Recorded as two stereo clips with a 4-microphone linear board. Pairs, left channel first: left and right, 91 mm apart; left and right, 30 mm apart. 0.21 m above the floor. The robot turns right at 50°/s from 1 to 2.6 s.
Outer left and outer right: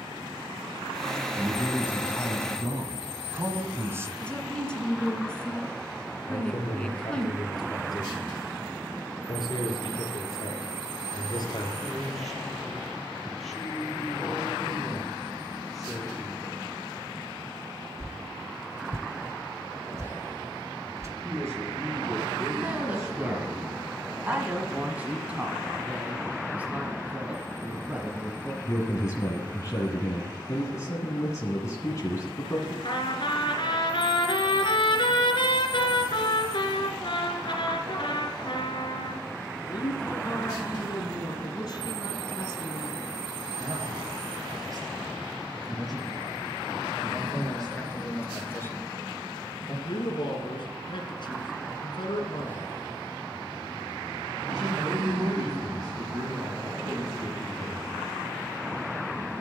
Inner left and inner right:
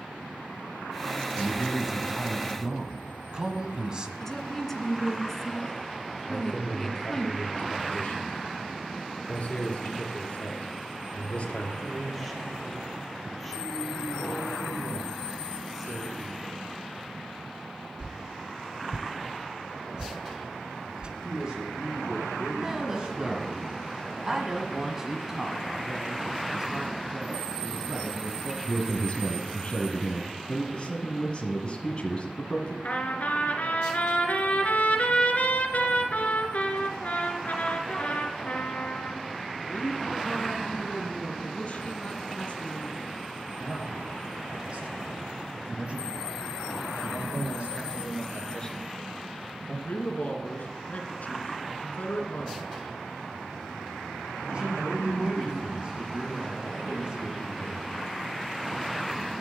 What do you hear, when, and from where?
1.4 s a man speaking: straight behind, 1.4 m; by 4.1 s 115° right, 1.4 m
4.2 s a woman speaking: 10° left (ahead or behind), 1.9 m
6.3 s a man speaking: 45° left (ahead or behind), 3.5 m
11.8 s a woman speaking: centre (ahead or behind), 4 m
18.0 s a whoosh: 35° right (ahead or behind), 0.5 m
21.2 s a man speaking: 30° right (ahead or behind), 5 m
22.6 s a woman speaking: 20° right (ahead or behind), 1.2 m
28.6 s a man speaking: 35° left (ahead or behind), 1.5 m
32.8 s a trumpet: 60° left (ahead or behind), 2 m
39.7 s a woman speaking: 50° left (ahead or behind), 1.6 m
43.6 s a man speaking: 40° right (ahead or behind), 5.5 m
47.1 s a man speaking: 25° left (ahead or behind), 2.5 m
49.9 s a man speaking: 60° left (ahead or behind), 2.5 m
54.5 s a man speaking: 45° right (ahead or behind), 7 m